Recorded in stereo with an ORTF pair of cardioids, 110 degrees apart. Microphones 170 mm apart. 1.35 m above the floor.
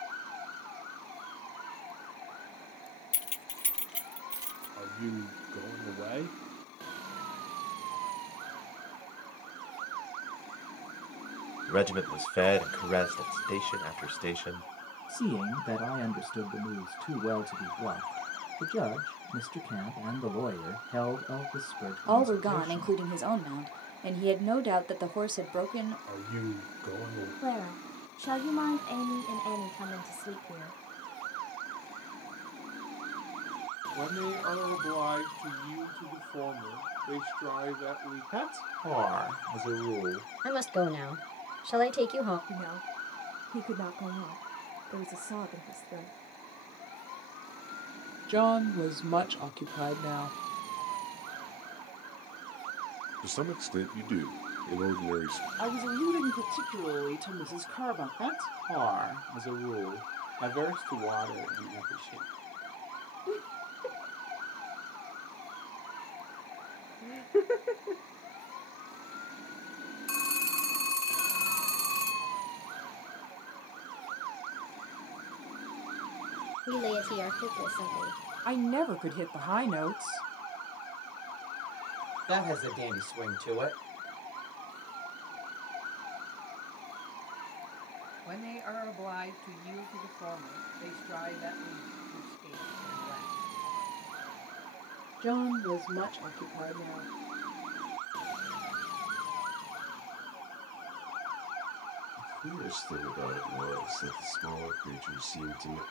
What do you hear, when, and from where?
3.1 s keys jangling: 60° left, 0.6 m; by 4.7 s 25° right, 1.3 m
4.8 s a man speaking: 45° right, 0.6 m
11.7 s a man speaking: 10° left, 0.9 m
15.1 s a man speaking: 10° left, 1.3 m
22.1 s a woman speaking: 30° right, 0.9 m
26.1 s a man speaking: 55° right, 1.2 m
27.4 s a woman speaking: 15° left, 1.0 m
34.0 s a man speaking: 30° right, 1.2 m
38.3 s a man speaking: 15° right, 1.2 m
40.4 s a woman speaking: 5° right, 1.2 m
42.5 s a woman speaking: 45° right, 0.6 m
48.3 s a woman speaking: 30° right, 1.0 m
53.2 s a man speaking: 70° right, 0.5 m
55.6 s a woman speaking: 10° right, 1.7 m
58.2 s a man speaking: 25° right, 1.3 m
63.3 s laughter: 5° left, 0.6 m
70.1 s a phone ringing: straight ahead, 1.8 m
76.7 s a woman speaking: 35° left, 0.5 m
78.5 s a woman speaking: 25° right, 0.7 m
82.3 s a woman speaking: 25° right, 2 m
88.2 s a man speaking: 5° right, 1.5 m
95.2 s a woman speaking: 40° right, 1.0 m
102.2 s a man speaking: 45° right, 2 m